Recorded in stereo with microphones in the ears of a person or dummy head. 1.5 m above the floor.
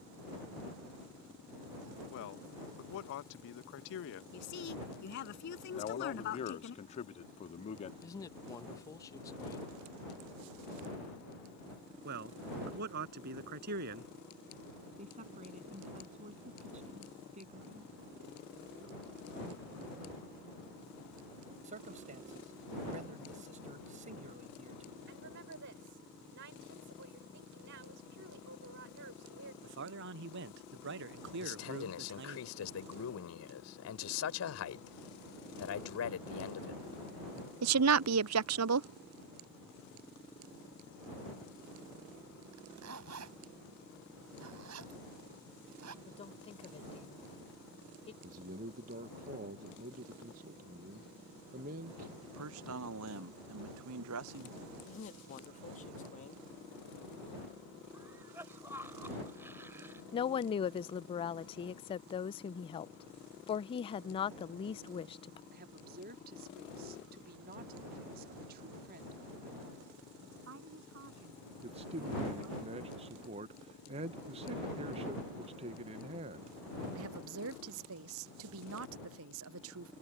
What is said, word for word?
Well, but what ought to be the criteria? You see, you have a few things now, to learn about mirrors Kinkin. Contributed for the Mugen. Isn't it wonderful? She explained. Well, but what ought to be the criterion? They separated and fled towards the kitchen, giggling. Circumstances rendering his sister singularly dear to him. And remember this, nine tenths of what you're thinking now is purely overwrought nerves and weirdness. The farther on he went, the brighter and clearer. His tenderness increased as they grew in years, and to such a height that I dreaded the end of it. It should not be objectionable. Don't think of it, dear. It As he entered the dark hall that led to the consulting room, a man perched on a limb and between dressing. Isn't it wonderful? She explained. No one knew of his liberality except those whom he helped, for he had not the least wish to have observed his face to be not the face of a true friend. It stimulated financial support, and the secretaryship was taken in hand. I have observed his face to be not the face of a true friend.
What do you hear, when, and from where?
2.1 s a man speaking: 75° left (ahead or behind)
4.3 s a woman speaking: 50° left (ahead or behind)
5.8 s a man speaking: 30° left (ahead or behind)
8.0 s a man speaking: 25° left (ahead or behind)
12.1 s a man speaking: 55° right (ahead or behind)
15.0 s a woman speaking: 40° right (ahead or behind)
21.6 s a man speaking: 40° right (ahead or behind)
25.1 s a woman speaking: 60° right (ahead or behind)
29.6 s a man speaking: 60° right (ahead or behind)
31.4 s a man speaking: 85° left
37.6 s a woman speaking: 75° right (ahead or behind)
42.5 s a zipper: 90° right
46.0 s a woman speaking: 25° left (ahead or behind)
48.2 s a man speaking: 40° right (ahead or behind)
52.2 s a man speaking: 75° right (ahead or behind)
54.9 s a man speaking: 35° left (ahead or behind)
57.9 s a cough: 15° right (ahead or behind)
60.1 s a woman speaking: 20° left (ahead or behind)
65.5 s a woman speaking: 50° right (ahead or behind)
70.2 s a woman speaking: 60° right (ahead or behind)
71.6 s a man speaking: 35° right (ahead or behind)
77.0 s a woman speaking: 75° right (ahead or behind)